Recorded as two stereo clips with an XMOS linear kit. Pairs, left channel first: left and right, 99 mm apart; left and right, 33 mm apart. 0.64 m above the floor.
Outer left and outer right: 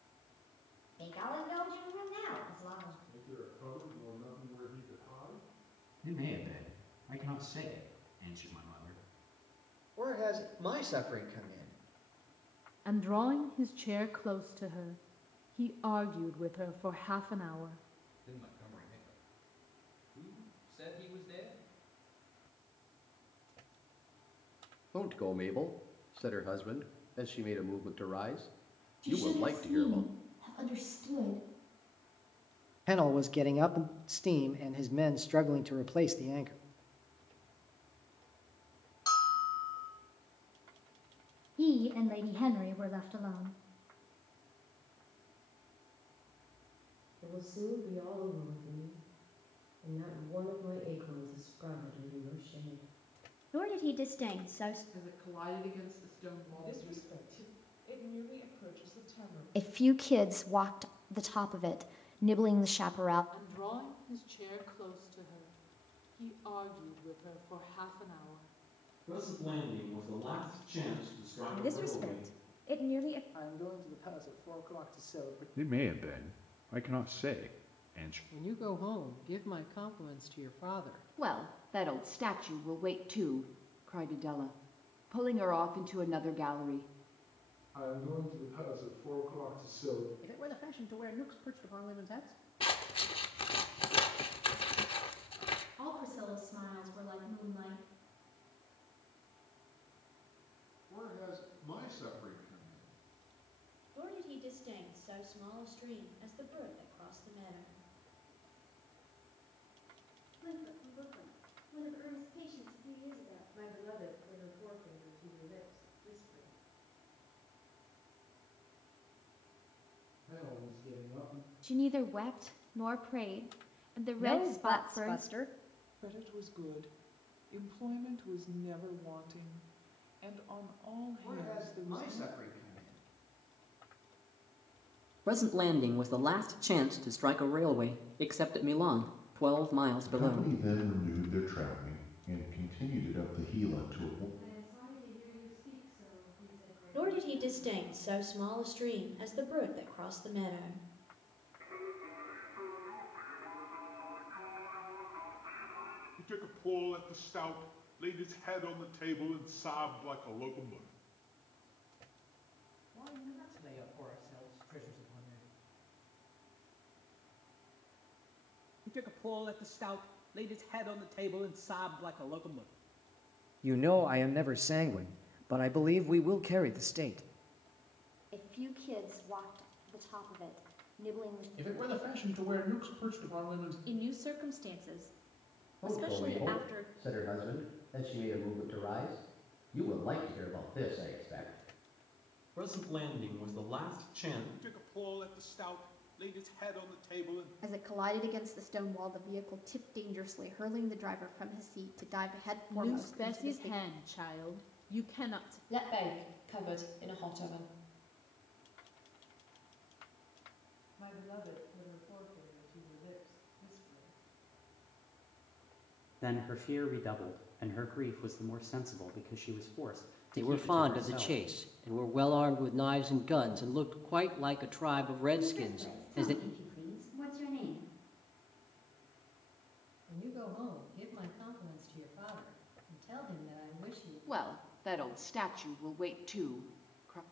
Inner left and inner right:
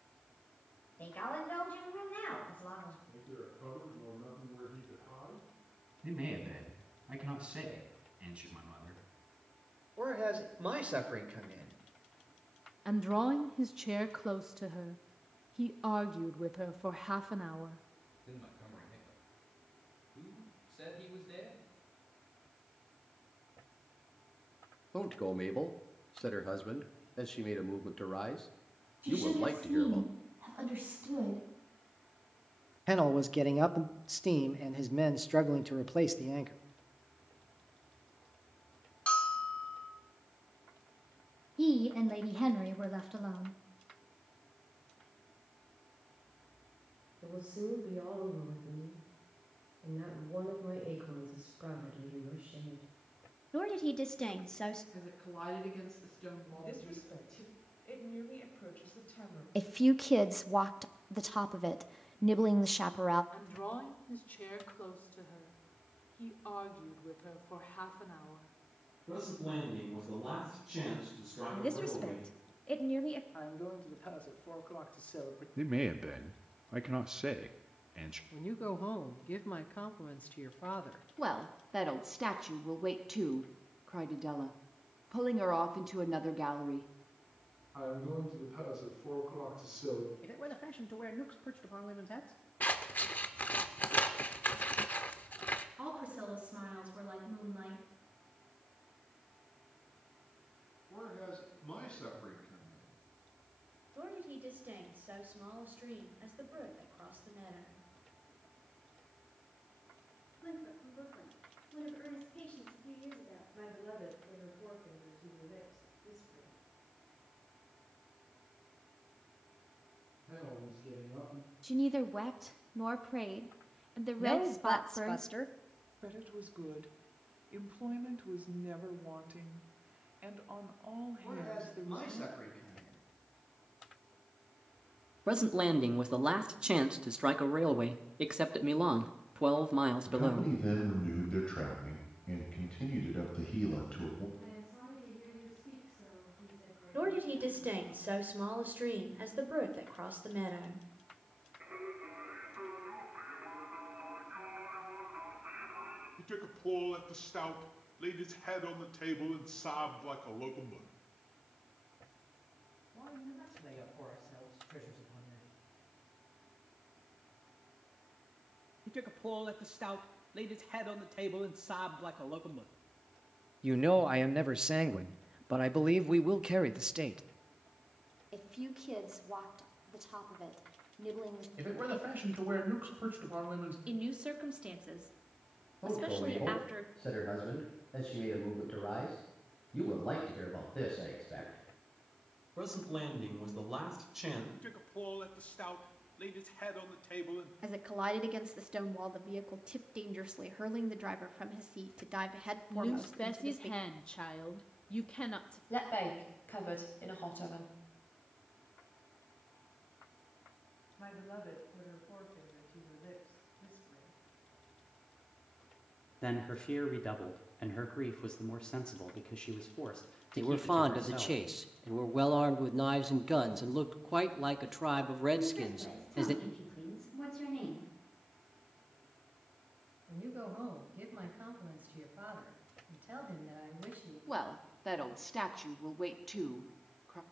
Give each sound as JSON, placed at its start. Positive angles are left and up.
{"t": 1.0, "sound": "a woman speaking", "side_deg": 65, "distance_m": 3.0}
{"t": 3.1, "sound": "a man speaking", "side_deg": -10, "distance_m": 9.0}
{"t": 6.0, "sound": "a man speaking", "side_deg": -40, "distance_m": 6.0}
{"t": 10.0, "sound": "a man speaking", "side_deg": -45, "distance_m": 2.0}
{"t": 12.8, "sound": "a woman speaking", "side_deg": -15, "distance_m": 0.6}
{"t": 18.3, "sound": "a man speaking", "side_deg": 5, "distance_m": 8.0}
{"t": 24.9, "sound": "a man speaking", "side_deg": 10, "distance_m": 1.0}
{"t": 29.0, "sound": "a woman speaking", "side_deg": -80, "distance_m": 4.5}
{"t": 32.9, "sound": "a man speaking", "side_deg": -5, "distance_m": 0.7}
{"t": 39.1, "sound": "a bell", "side_deg": 40, "distance_m": 1.6}
{"t": 41.6, "sound": "a woman speaking", "side_deg": -15, "distance_m": 1.1}
{"t": 47.2, "sound": "a woman speaking", "side_deg": -40, "distance_m": 2.5}
{"t": 53.5, "sound": "a woman speaking", "side_deg": 20, "distance_m": 1.0}
{"t": 54.9, "sound": "a woman speaking", "side_deg": 15, "distance_m": 8.5}
{"t": 56.5, "sound": "a woman speaking", "side_deg": 50, "distance_m": 3.0}
{"t": 59.5, "sound": "a woman speaking", "side_deg": 0, "distance_m": 0.6}
{"t": 63.3, "sound": "a woman speaking", "side_deg": 55, "distance_m": 1.6}
{"t": 69.1, "sound": "a man speaking", "side_deg": -5, "distance_m": 10.0}
{"t": 71.5, "sound": "a woman speaking", "side_deg": 30, "distance_m": 1.1}
{"t": 73.3, "sound": "a man speaking", "side_deg": 45, "distance_m": 1.5}
{"t": 75.6, "sound": "a man speaking", "side_deg": -20, "distance_m": 0.6}
{"t": 78.3, "sound": "a woman speaking", "side_deg": 50, "distance_m": 0.9}
{"t": 81.2, "sound": "a woman speaking", "side_deg": -10, "distance_m": 0.8}
{"t": 87.7, "sound": "a man speaking", "side_deg": -15, "distance_m": 7.0}
{"t": 90.2, "sound": "a man speaking", "side_deg": 40, "distance_m": 1.0}
{"t": 92.6, "sound": "scissors", "side_deg": 55, "distance_m": 0.8}
{"t": 95.8, "sound": "a woman speaking", "side_deg": -45, "distance_m": 6.0}
{"t": 100.9, "sound": "a man speaking", "side_deg": 35, "distance_m": 6.5}
{"t": 104.0, "sound": "a woman speaking", "side_deg": -75, "distance_m": 3.0}
{"t": 110.4, "sound": "a woman speaking", "side_deg": 35, "distance_m": 7.0}
{"t": 113.5, "sound": "a woman speaking", "side_deg": 0, "distance_m": 9.0}
{"t": 120.3, "sound": "a man speaking", "side_deg": -45, "distance_m": 8.0}
{"t": 121.6, "sound": "a woman speaking", "side_deg": -5, "distance_m": 0.8}
{"t": 124.2, "sound": "a woman speaking", "side_deg": 15, "distance_m": 0.8}
{"t": 126.0, "sound": "a woman speaking", "side_deg": -55, "distance_m": 1.3}
{"t": 131.2, "sound": "a man speaking", "side_deg": 25, "distance_m": 5.5}
{"t": 135.3, "sound": "a man speaking", "side_deg": -30, "distance_m": 1.0}
{"t": 140.1, "sound": "a man speaking", "side_deg": 30, "distance_m": 3.5}
{"t": 144.4, "sound": "a woman speaking", "side_deg": 0, "distance_m": 7.5}
{"t": 146.9, "sound": "a woman speaking", "side_deg": -70, "distance_m": 1.9}
{"t": 151.6, "sound": "singing", "side_deg": -40, "distance_m": 3.5}
{"t": 156.2, "sound": "a man speaking", "side_deg": 20, "distance_m": 1.5}
{"t": 162.9, "sound": "a man speaking", "side_deg": 0, "distance_m": 6.0}
{"t": 168.9, "sound": "a man speaking", "side_deg": -30, "distance_m": 0.7}
{"t": 173.6, "sound": "a man speaking", "side_deg": -25, "distance_m": 0.6}
{"t": 178.3, "sound": "a woman speaking", "side_deg": -15, "distance_m": 1.7}
{"t": 181.6, "sound": "a man speaking", "side_deg": -75, "distance_m": 4.0}
{"t": 183.9, "sound": "a woman speaking", "side_deg": -35, "distance_m": 1.4}
{"t": 185.8, "sound": "a man speaking", "side_deg": 20, "distance_m": 3.0}
{"t": 192.6, "sound": "a man speaking", "side_deg": -10, "distance_m": 3.5}
{"t": 194.5, "sound": "a man speaking", "side_deg": 45, "distance_m": 1.3}
{"t": 197.6, "sound": "a woman speaking", "side_deg": -35, "distance_m": 1.0}
{"t": 202.7, "sound": "a woman speaking", "side_deg": 30, "distance_m": 0.6}
{"t": 205.7, "sound": "a woman speaking", "side_deg": 80, "distance_m": 3.5}
{"t": 211.0, "sound": "a woman speaking", "side_deg": 70, "distance_m": 4.5}
{"t": 216.2, "sound": "a man speaking", "side_deg": 30, "distance_m": 1.2}
{"t": 220.4, "sound": "a man speaking", "side_deg": -10, "distance_m": 1.1}
{"t": 225.3, "sound": "a woman speaking", "side_deg": 10, "distance_m": 9.0}
{"t": 230.1, "sound": "a woman speaking", "side_deg": -70, "distance_m": 3.0}
{"t": 234.3, "sound": "a woman speaking", "side_deg": 0, "distance_m": 1.3}